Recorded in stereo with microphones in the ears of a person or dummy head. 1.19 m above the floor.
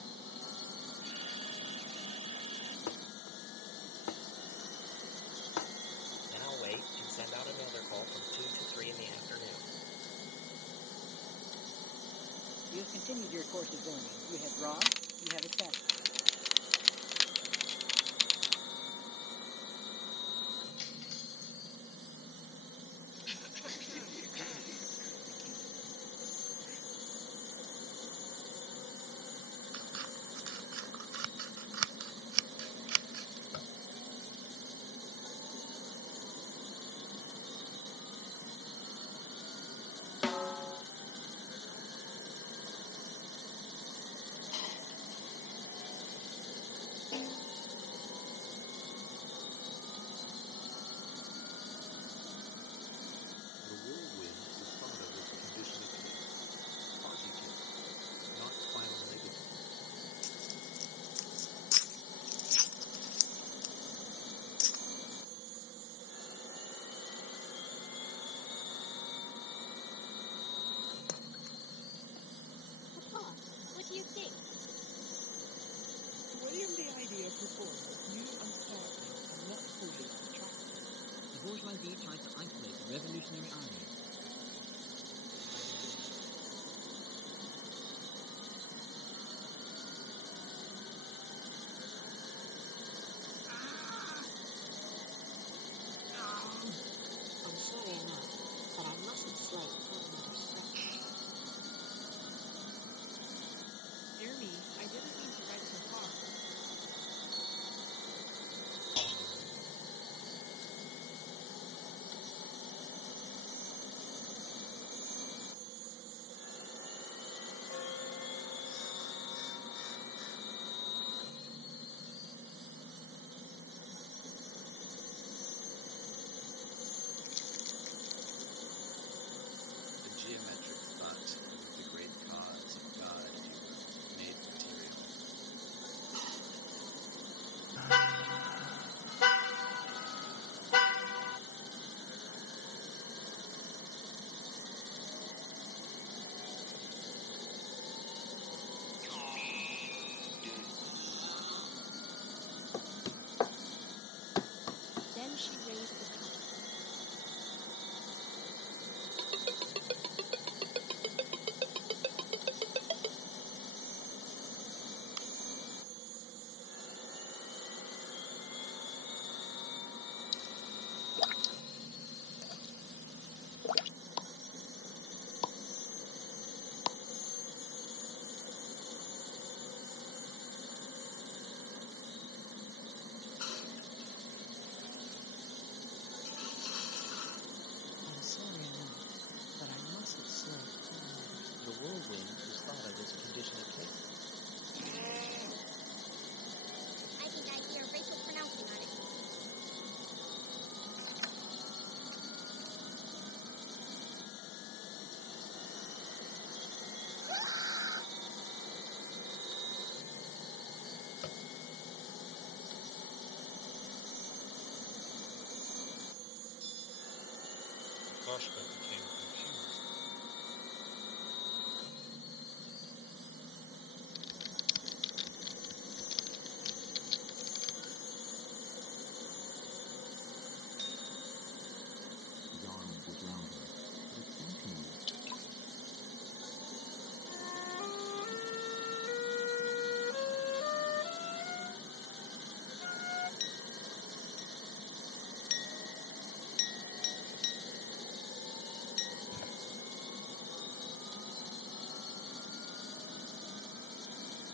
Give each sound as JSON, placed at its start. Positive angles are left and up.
{"t": 1.0, "sound": "a camera shutter", "side_deg": -35}
{"t": 2.9, "sound": "dishes clattering", "side_deg": 80}
{"t": 6.3, "sound": "a man speaking", "side_deg": 40}
{"t": 12.7, "sound": "a man speaking", "side_deg": -5}
{"t": 14.8, "sound": "crushing", "side_deg": 5}
{"t": 20.8, "sound": "cutlery clinking", "side_deg": 65}
{"t": 23.1, "sound": "throat clearing", "side_deg": 0}
{"t": 29.7, "sound": "scissors", "side_deg": -65}
{"t": 33.5, "sound": "tapping", "side_deg": 70}
{"t": 40.2, "sound": "a snare drum", "side_deg": 0}
{"t": 44.3, "sound": "dishes clattering", "side_deg": 45}
{"t": 47.1, "sound": "a snare drum", "side_deg": 20}
{"t": 53.6, "sound": "a man speaking", "side_deg": 60}
{"t": 60.2, "sound": "tearing paper", "side_deg": 70}
{"t": 71.1, "sound": "a splash", "side_deg": 65}
{"t": 73.0, "sound": "a woman speaking", "side_deg": 30}
{"t": 76.3, "sound": "a woman speaking", "side_deg": -35}
{"t": 81.3, "sound": "a man speaking", "side_deg": -5}
{"t": 85.3, "sound": "snoring", "side_deg": -60}
{"t": 93.5, "sound": "a shout", "side_deg": -80}
{"t": 97.4, "sound": "a woman speaking", "side_deg": -30}
{"t": 100.7, "sound": "a gunshot", "side_deg": -45}
{"t": 104.2, "sound": "a woman speaking", "side_deg": 45}
{"t": 107.3, "sound": "a bicycle bell", "side_deg": -20}
{"t": 109.0, "sound": "a clunk", "side_deg": 35}
{"t": 117.7, "sound": "a bell", "side_deg": 65}
{"t": 127.2, "sound": "crumpling", "side_deg": 65}
{"t": 130.0, "sound": "a man speaking", "side_deg": -70}
{"t": 135.9, "sound": "dishes clattering", "side_deg": -85}
{"t": 137.8, "sound": "a car horn", "side_deg": 75}
{"t": 149.0, "sound": "an alarm", "side_deg": -5}
{"t": 150.8, "sound": "a squeak", "side_deg": -35}
{"t": 152.7, "sound": "knocking", "side_deg": 20}
{"t": 155.2, "sound": "a woman speaking", "side_deg": 5}
{"t": 159.2, "sound": "a ringtone", "side_deg": -35}
{"t": 165.2, "sound": "a clap", "side_deg": -80}
{"t": 170.3, "sound": "a pop", "side_deg": 65}
{"t": 174.2, "sound": "a pop", "side_deg": 30}
{"t": 183.2, "sound": "dishes clattering", "side_deg": 85}
{"t": 188.1, "sound": "a woman speaking", "side_deg": 55}
{"t": 191.6, "sound": "a man speaking", "side_deg": 25}
{"t": 194.7, "sound": "a drill", "side_deg": -40}
{"t": 197.2, "sound": "a woman speaking", "side_deg": -55}
{"t": 201.0, "sound": "keys jangling", "side_deg": -15}
{"t": 207.2, "sound": "a scream", "side_deg": -20}
{"t": 211.2, "sound": "tapping", "side_deg": 40}
{"t": 216.6, "sound": "a bell", "side_deg": -30}
{"t": 218.1, "sound": "a man speaking", "side_deg": 35}
{"t": 224.2, "sound": "typing on a keyboard", "side_deg": 25}
{"t": 230.8, "sound": "hammering", "side_deg": -65}
{"t": 232.5, "sound": "a man speaking", "side_deg": -5}
{"t": 235.1, "sound": "dripping", "side_deg": 30}
{"t": 237.3, "sound": "a flute", "side_deg": 40}
{"t": 243.4, "sound": "a clink", "side_deg": 60}
{"t": 249.3, "sound": "a door slam", "side_deg": 50}